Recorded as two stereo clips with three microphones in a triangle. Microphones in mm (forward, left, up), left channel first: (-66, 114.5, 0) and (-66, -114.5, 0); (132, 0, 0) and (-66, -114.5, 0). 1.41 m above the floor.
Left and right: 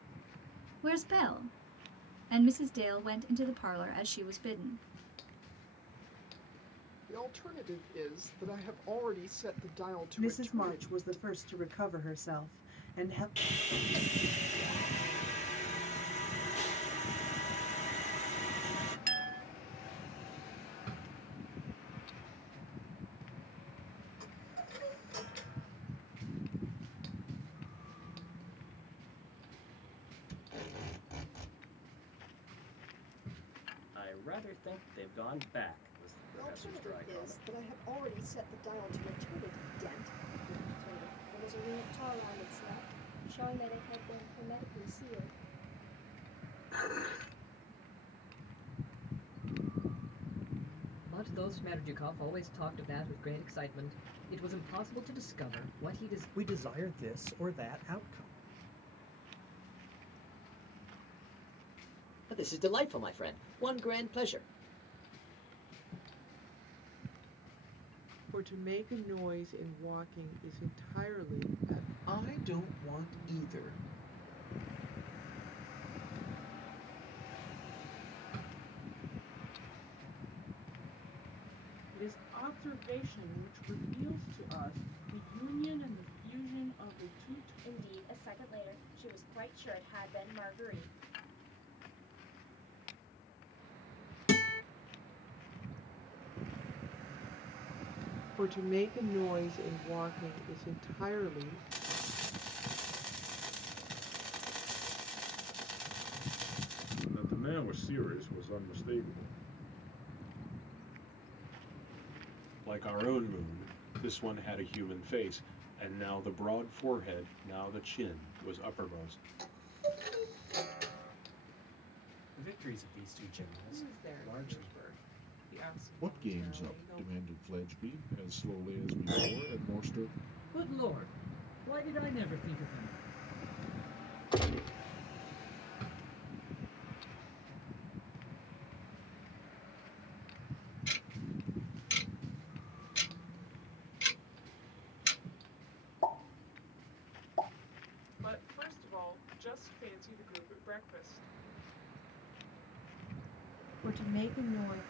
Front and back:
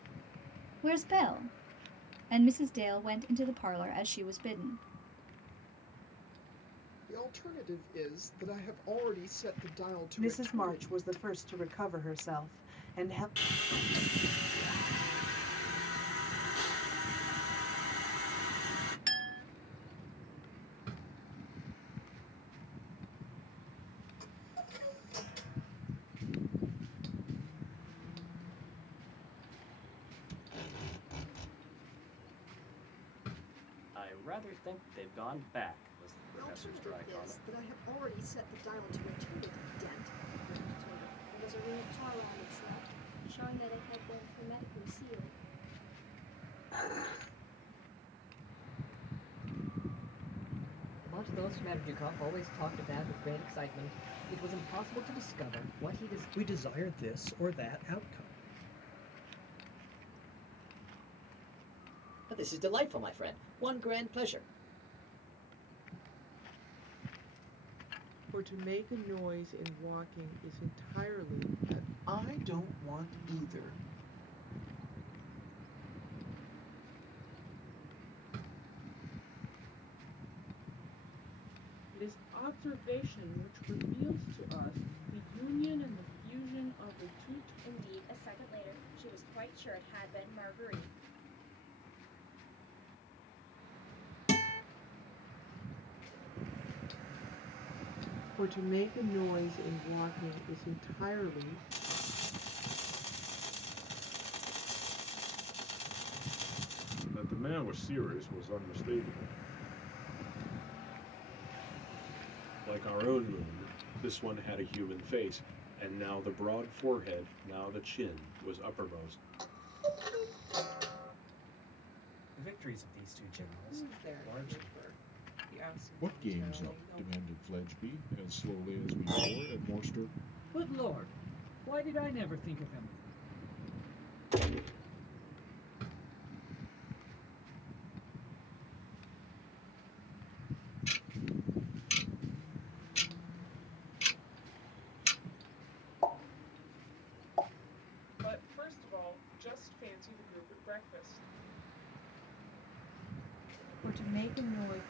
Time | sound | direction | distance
0.8 | a woman speaking | 90° right | 0.6 m
7.1 | a woman speaking | 5° right | 0.6 m
10.2 | a woman speaking | 120° left | 0.9 m
13.4 | sawing | 35° left | 0.9 m
19.1 | a clink | 135° right | 0.6 m
24.2 | a chime | 75° left | 1.6 m
30.3 | tape being pulled | 65° left | 1.7 m
34.0 | a man speaking | 120° left | 0.8 m
36.3 | a woman speaking | 35° left | 0.9 m
41.3 | a woman speaking | 50° left | 1.0 m
46.7 | dishes clattering | 95° left | 1.6 m
51.1 | a man speaking | 95° left | 0.9 m
56.4 | a man speaking | 15° right | 0.6 m
62.3 | a man speaking | 155° left | 0.9 m
68.3 | a woman speaking | 120° right | 0.5 m
72.1 | a woman speaking | 135° left | 1.1 m
81.9 | a woman speaking | 70° left | 1.5 m
87.6 | a woman speaking | 70° left | 1.4 m
94.3 | a guitar | 85° left | 0.8 m
98.4 | a woman speaking | straight ahead | 1.1 m
101.7 | frying | 5° left | 1.4 m
107.1 | a man speaking | 120° left | 0.8 m
112.7 | a man speaking | 155° left | 1.1 m
119.4 | a chime | 85° right | 0.6 m
122.4 | a man speaking | 95° left | 1.5 m
123.7 | a woman speaking | 75° left | 1.4 m
126.0 | a man speaking | 15° right | 0.8 m
129.1 | a piano | 125° left | 1.8 m
130.5 | a man speaking | 75° left | 0.7 m
134.3 | a gunshot | 160° left | 0.7 m
140.9 | ticking | 85° left | 1.2 m
146.0 | a pop | 125° left | 1.0 m
148.2 | a woman speaking | 80° left | 1.6 m
153.8 | a woman speaking | 65° left | 0.8 m